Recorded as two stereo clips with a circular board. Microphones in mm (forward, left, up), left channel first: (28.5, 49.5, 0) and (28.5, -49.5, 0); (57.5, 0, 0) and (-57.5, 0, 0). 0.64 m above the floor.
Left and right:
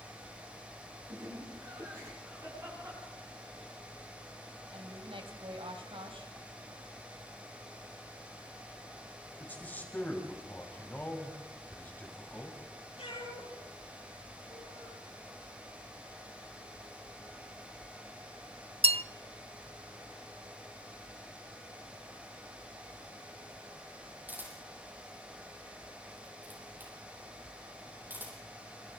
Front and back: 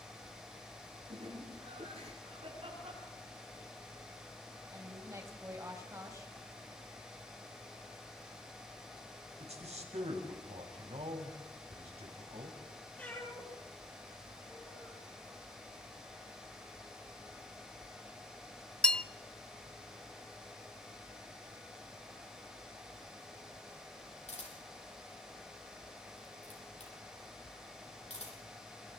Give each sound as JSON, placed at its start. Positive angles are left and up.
{"t": 1.1, "sound": "laughter", "azimuth_deg": -145, "distance_m": 9.0}
{"t": 4.7, "sound": "a woman speaking", "azimuth_deg": -115, "distance_m": 4.0}
{"t": 9.4, "sound": "a man speaking", "azimuth_deg": 160, "distance_m": 5.0}
{"t": 13.0, "sound": "a cat meowing", "azimuth_deg": 75, "distance_m": 8.0}
{"t": 18.8, "sound": "a bell", "azimuth_deg": -80, "distance_m": 0.6}
{"t": 24.3, "sound": "a camera shutter", "azimuth_deg": -20, "distance_m": 8.0}